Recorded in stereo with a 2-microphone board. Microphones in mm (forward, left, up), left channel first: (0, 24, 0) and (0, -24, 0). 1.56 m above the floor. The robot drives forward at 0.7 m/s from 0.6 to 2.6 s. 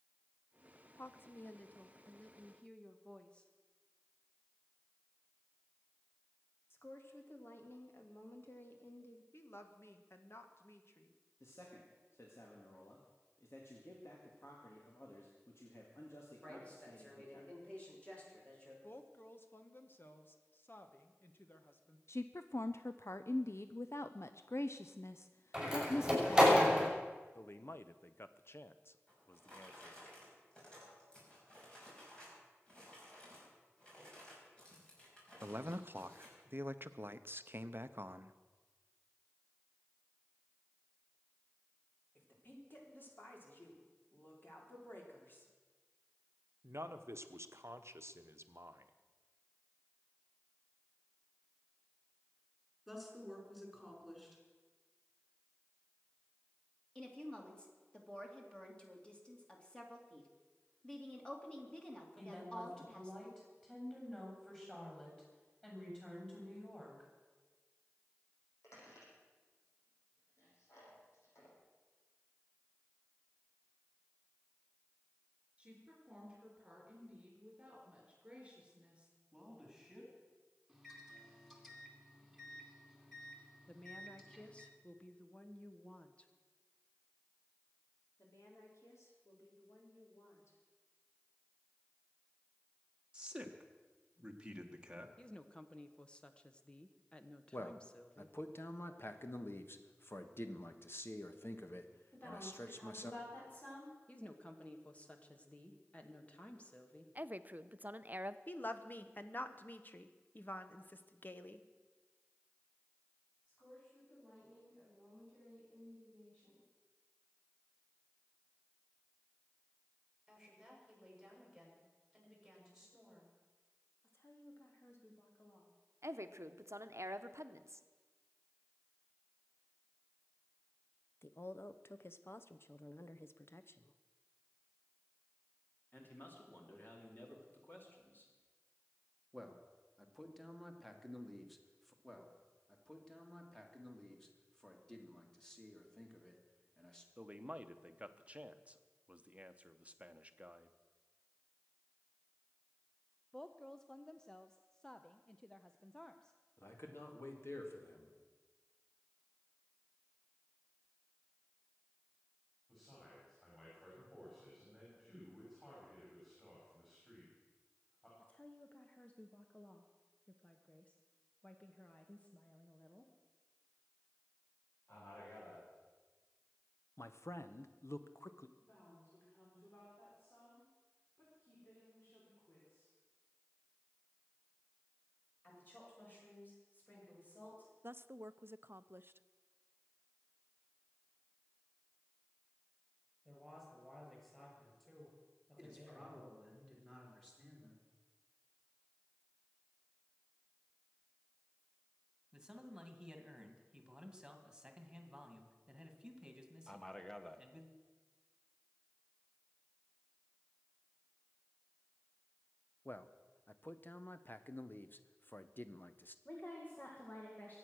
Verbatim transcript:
Talk to me a little and let me hear your voice. Scorched with the lightning of momentary indi- He loved me and not Dmitri. The second, said Savonarola, is that you give back the property of others which you have unjustly confiscated. Right, Spencer, with an impatient gesture that showed. Both girls flung themselves, sobbing, into their husbands. She performed her part indeed without much graciousness, but Missus Well, they might if they got the chance, was the answer. Eleven o'clock. The electric lights came back on. If the pink kitten despises you, look out for breakers. None of this was conscious in his mind. Thus the work was accomplished. In a few moments, the board had burned to a distance of several feet, leaving an opening big enough for he them all to pass. He then left a polite, tender note for Charlotte and returned to New York. She performed her part indeed without much graciousness. Well, the ship? The man I kiss will be the one you want. The man I kiss will be the one you want. Sick, repeated the cat. He's no company for such as thee, at no time, well, Sylvie. I put down my pack in the leaves, for I didn't like to see or think of it, and I stretched myself. About that sum? He's no company for such as thee, at no time, Sylvie. Every prude puts on an air of. He loved me, and not Dmitri, Ivan insisted gaily. Scorched with the lightning of momentary indignation. After that, he lay down again, and began to snore. I'll tell you about her as we walk along. Every prude puts on an air of repugnance. The old oak took his foster children under his protection. And he must have wondered how you never put the questions. Well, I put down my pack in the leaves. For, well, I put down my pack in the leaves, for I didn't like to see or think of it, and I... Though they might if they got the chance, was the answer of the Spanish guide. Both girls flung themselves, sobbing, into their husbands' arms. But I could not wait there for them. Besides, I might ride the horses, and then, too, it's hard to get a good start from the street. I'll, I'll tell you about her as we walk along, replied Grace, wiping her eyes and smiling a little. Amargada. My friend looked quickly. Bound to come to about that sum, but keep it and we shall be quits. Add the chopped mushrooms, sprinkle with salt. Thus the work was accomplished. There was the wild excitement, too. It is probable that he did not understand them. With some of the money he had earned, he bought himself a second-hand volume that had a few pages missing. Amargada. And with Well, I put down my pack in the leaves, for I didn't like to... When can I stop to light a fresh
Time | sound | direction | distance
1.0 | a woman speaking | 50° left (ahead or behind) | 0.6 m
6.7 | a woman speaking | 55° left (ahead or behind) | 2.5 m
9.3 | a woman speaking | 60° left (ahead or behind) | 1.5 m
11.4 | a man speaking | 65° left (ahead or behind) | 2.0 m
16.4 | a man speaking | 30° left (ahead or behind) | 6 m
18.8 | a woman speaking | 50° left (ahead or behind) | 1.1 m
22.1 | a woman speaking | 65° left (ahead or behind) | 0.5 m
25.5 | a door slam | 10° right (ahead or behind) | 7 m
27.4 | a man speaking | 55° left (ahead or behind) | 0.7 m
29.1 | a drawer | 20° left (ahead or behind) | 5.5 m
35.4 | a man speaking | 50° right (ahead or behind) | 0.7 m
42.1 | a woman speaking | 45° left (ahead or behind) | 3.5 m
46.6 | a man speaking | 65° right (ahead or behind) | 0.9 m
52.9 | a woman speaking | 5° left (ahead or behind) | 5.5 m
57.0 | a woman speaking | 20° left (ahead or behind) | 3 m
62.2 | a woman speaking | 15° left (ahead or behind) | 8 m
68.6 | a squeak | 75° left (ahead or behind) | 6.5 m
75.6 | a woman speaking | 25° right (ahead or behind) | 4.5 m
79.3 | a man speaking | 5° left (ahead or behind) | 4 m
80.7 | a microwave | 5° left (ahead or behind) | 2.5 m
83.7 | a woman speaking | 25° left (ahead or behind) | 1.2 m
88.2 | a woman speaking | 80° left | 4 m
93.1 | a man speaking | 20° right (ahead or behind) | 1.6 m
95.2 | a woman speaking | 20° left (ahead or behind) | 1.1 m
97.5 | a man speaking | 55° left (ahead or behind) | 1.2 m
102.1 | a woman speaking | 40° left (ahead or behind) | 5.5 m
104.1 | a woman speaking | 30° left (ahead or behind) | 1.7 m
107.2 | a woman speaking | 35° right (ahead or behind) | 0.6 m
108.5 | a woman speaking | 40° left (ahead or behind) | 1.0 m
113.5 | a woman speaking | 25° left (ahead or behind) | 10 m
120.3 | a woman speaking | 5° right (ahead or behind) | 7.5 m
124.0 | a woman speaking | 60° left (ahead or behind) | 3 m
126.0 | a woman speaking | 70° right (ahead or behind) | 0.8 m
131.2 | a woman speaking | 55° left (ahead or behind) | 0.8 m
135.9 | a man speaking | 40° left (ahead or behind) | 3 m
139.3 | a man speaking | centre (ahead or behind) | 1.5 m
142.0 | a man speaking | 10° left (ahead or behind) | 2.5 m
147.2 | a man speaking | 25° right (ahead or behind) | 0.9 m
153.3 | a woman speaking | 15° left (ahead or behind) | 0.6 m
156.6 | a man speaking | 60° left (ahead or behind) | 2.5 m
162.7 | a man speaking | 10° left (ahead or behind) | 6 m
168.2 | a woman speaking | 30° left (ahead or behind) | 1.1 m
174.9 | a man speaking | 50° left (ahead or behind) | 5.5 m
177.0 | a man speaking | 75° left (ahead or behind) | 0.9 m
178.6 | a woman speaking | 50° left (ahead or behind) | 4.5 m
185.4 | a woman speaking | 40° left (ahead or behind) | 8.5 m
187.8 | a woman speaking | 50° right (ahead or behind) | 0.5 m
193.2 | a man speaking | 5° left (ahead or behind) | 7.5 m
195.6 | a man speaking | 15° left (ahead or behind) | 4 m
202.3 | a man speaking | 15° right (ahead or behind) | 2 m
206.7 | a man speaking | 10° left (ahead or behind) | 1.1 m
212.8 | a man speaking | 40° left (ahead or behind) | 0.8 m
216.2 | a woman speaking | 35° left (ahead or behind) | 2 m